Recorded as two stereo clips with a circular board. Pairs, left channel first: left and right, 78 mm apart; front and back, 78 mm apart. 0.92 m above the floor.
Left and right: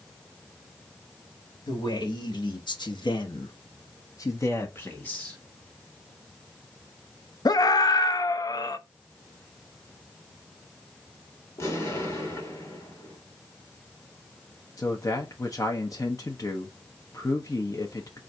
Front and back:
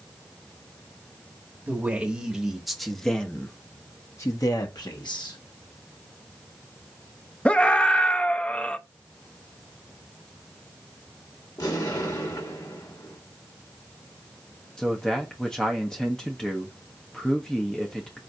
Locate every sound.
1.7 s a man speaking: 110° left, 1.6 m; by 5.4 s 15° left, 1.2 m
7.5 s a scream: 75° left, 0.6 m
11.6 s an explosion: 35° left, 1.7 m
14.8 s a man speaking: 80° left, 0.7 m